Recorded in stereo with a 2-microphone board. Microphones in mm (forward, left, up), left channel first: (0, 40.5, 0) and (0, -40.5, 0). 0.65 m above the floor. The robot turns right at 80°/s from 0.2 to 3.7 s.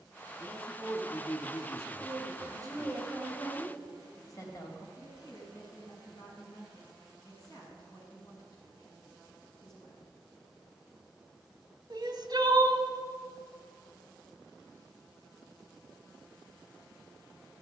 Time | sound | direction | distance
0.4 | a man speaking | 5° right | 1.1 m
2.0 | a woman speaking | 95° right | 3 m
5.0 | a woman speaking | 50° left (ahead or behind) | 5 m
11.9 | crying | 50° right (ahead or behind) | 1.2 m